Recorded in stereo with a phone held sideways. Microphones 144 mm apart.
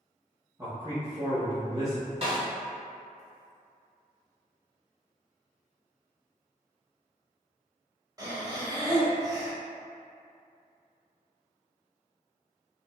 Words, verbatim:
I'll creep forward and listen.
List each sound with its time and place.
0.6 s a man speaking: 25° right (ahead or behind), 0.9 m
2.2 s a snare drum: 45° right (ahead or behind), 1.2 m
8.2 s breathing: 25° right (ahead or behind), 0.7 m